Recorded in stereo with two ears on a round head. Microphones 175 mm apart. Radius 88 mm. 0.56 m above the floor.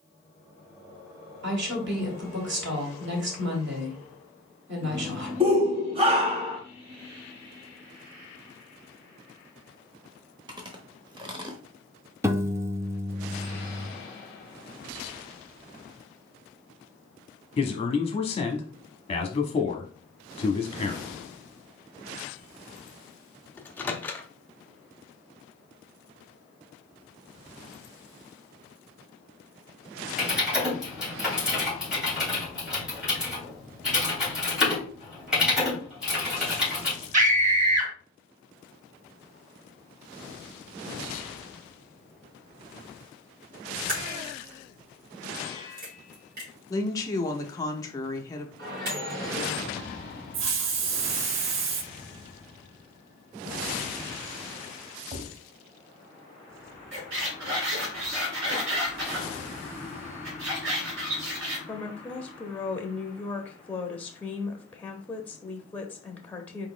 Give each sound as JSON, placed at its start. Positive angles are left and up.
{"t": 1.4, "sound": "a woman speaking", "side_deg": -60, "distance_m": 2.0}
{"t": 5.4, "sound": "a shout", "side_deg": -30, "distance_m": 1.2}
{"t": 10.5, "sound": "chewing", "side_deg": -25, "distance_m": 0.8}
{"t": 12.2, "sound": "a piano", "side_deg": -15, "distance_m": 0.5}
{"t": 17.6, "sound": "a man speaking", "side_deg": 30, "distance_m": 0.8}
{"t": 23.6, "sound": "a microwave", "side_deg": 10, "distance_m": 0.6}
{"t": 30.2, "sound": "typing on a keyboard", "side_deg": -5, "distance_m": 3.0}
{"t": 37.1, "sound": "a scream", "side_deg": -40, "distance_m": 1.8}
{"t": 43.9, "sound": "a crack", "side_deg": -50, "distance_m": 2.5}
{"t": 46.7, "sound": "a woman speaking", "side_deg": 20, "distance_m": 0.7}
{"t": 48.6, "sound": "a microwave", "side_deg": -50, "distance_m": 3.0}
{"t": 50.3, "sound": "a hiss", "side_deg": -70, "distance_m": 0.6}
{"t": 55.1, "sound": "a thud", "side_deg": -45, "distance_m": 1.3}
{"t": 56.9, "sound": "a squeak", "side_deg": -70, "distance_m": 2.5}
{"t": 61.7, "sound": "a woman speaking", "side_deg": 10, "distance_m": 0.7}